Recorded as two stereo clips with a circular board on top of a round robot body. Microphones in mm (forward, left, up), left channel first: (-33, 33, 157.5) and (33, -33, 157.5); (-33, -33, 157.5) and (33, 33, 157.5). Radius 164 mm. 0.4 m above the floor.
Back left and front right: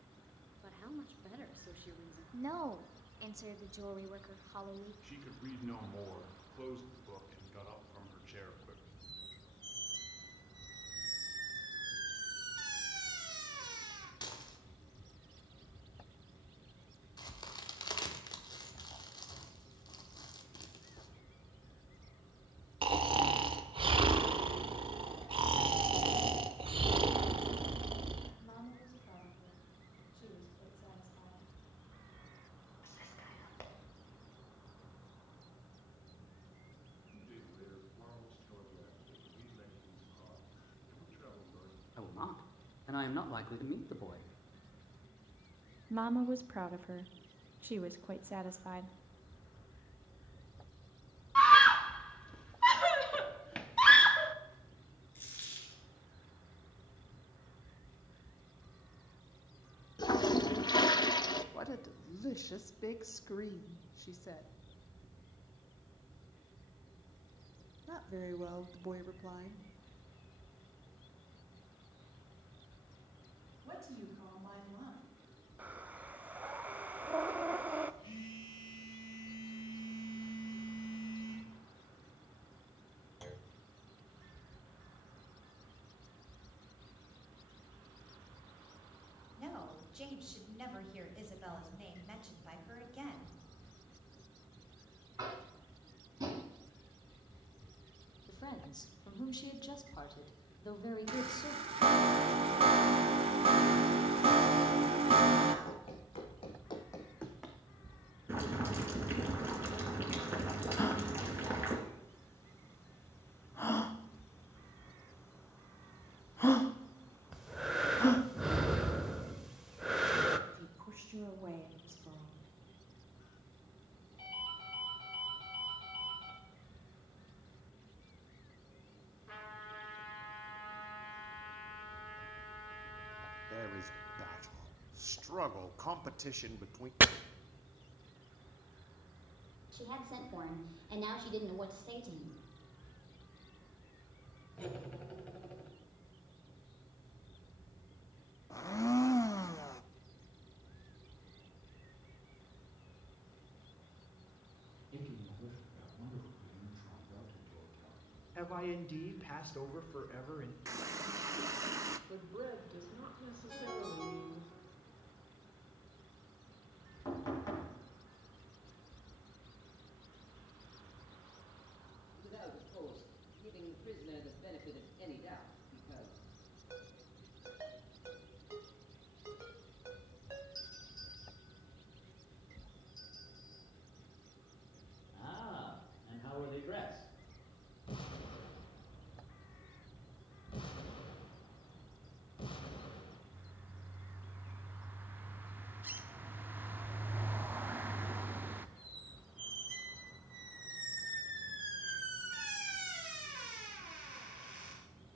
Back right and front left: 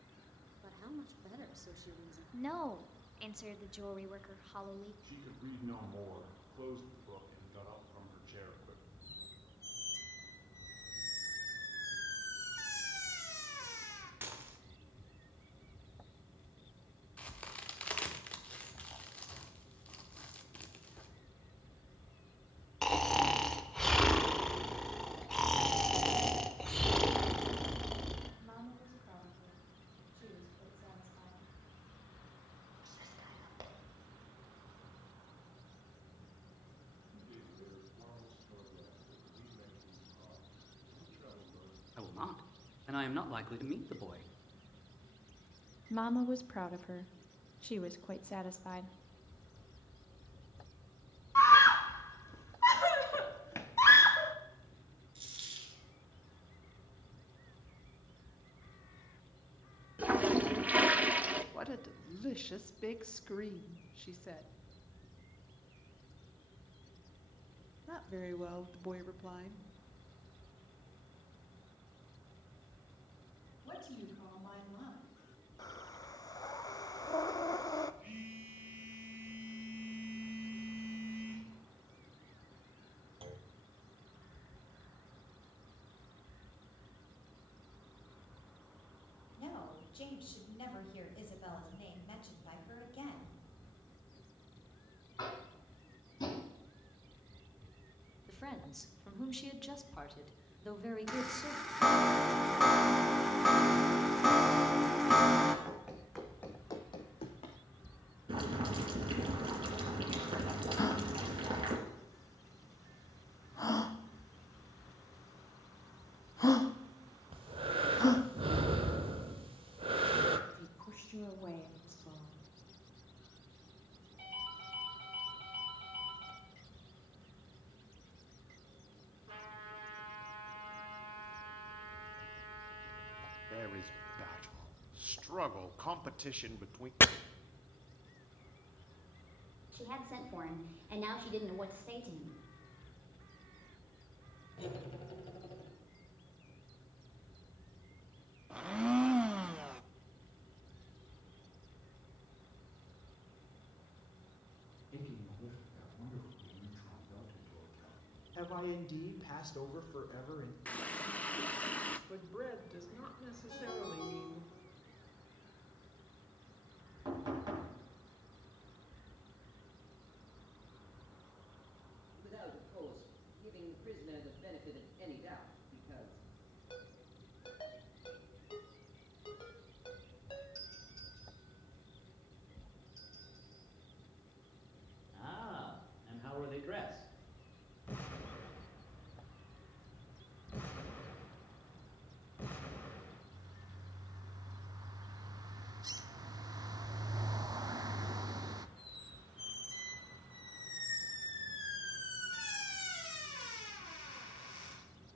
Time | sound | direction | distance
0.6 | a woman speaking | 20° left | 1.2 m
2.3 | a woman speaking | 35° right | 0.8 m
5.0 | a man speaking | 45° left | 1.7 m
9.0 | a squeak | 80° right | 1.3 m
14.2 | dishes clattering | 110° left | 1.4 m
17.2 | a crack | 155° left | 1.4 m
22.8 | snoring | 50° right | 0.8 m
28.4 | a woman speaking | 110° left | 4 m
32.8 | whispering | 75° left | 1.9 m
37.1 | a man speaking | 60° left | 6.5 m
42.0 | a man speaking | 130° left | 1.1 m
45.9 | a woman speaking | 75° right | 0.8 m
51.4 | a scream | 155° right | 1.2 m
55.1 | a dropped coin | 65° left | 1.8 m
60.0 | a toilet flushing | 115° left | 0.7 m
61.5 | a woman speaking | 150° left | 0.9 m
67.9 | a woman speaking | 30° right | 0.9 m
73.6 | a woman speaking | 95° right | 4.5 m
75.6 | breathing | 110° right | 0.7 m
78.0 | a phone buzzing | 115° left | 3.5 m
83.2 | a clunk | 45° left | 0.9 m
89.4 | a woman speaking | 125° right | 2.5 m
95.2 | tapping | 90° right | 2.5 m
98.3 | a woman speaking | 140° left | 1.6 m
101.1 | a chime | 45° right | 0.7 m
105.7 | running footsteps | 120° left | 2 m
108.3 | boiling | 20° left | 2.5 m
110.8 | a gasp | 170° right | 0.9 m
117.3 | breathing | 40° left | 0.8 m
120.5 | a woman speaking | 90° right | 1.3 m
124.2 | a ringtone | 105° left | 5 m
129.3 | a trumpet | 55° left | 5 m
133.5 | a man speaking | 20° right | 0.8 m
137.0 | chopping | 95° right | 0.5 m
139.7 | a woman speaking | 25° right | 2.5 m
144.6 | cutlery clinking | 150° right | 2 m
148.5 | a blender | 115° left | 0.6 m
154.9 | a man speaking | 80° right | 5.5 m
158.3 | a man speaking | 155° right | 1.6 m
160.7 | a running tap | 70° right | 0.8 m
162.1 | a woman speaking | 50° right | 2.5 m
163.5 | a ringtone | 140° right | 2.0 m
167.1 | knocking | 85° left | 3.5 m
172.2 | a man speaking | 105° left | 6.5 m
176.7 | a ringtone | 105° right | 1.4 m
180.6 | a doorbell | 95° left | 4.5 m
185.1 | a man speaking | 130° left | 1.9 m
187.9 | an explosion | 155° left | 1.2 m
193.3 | a bird | 20° left | 0.7 m
198.8 | a squeak | 120° right | 5 m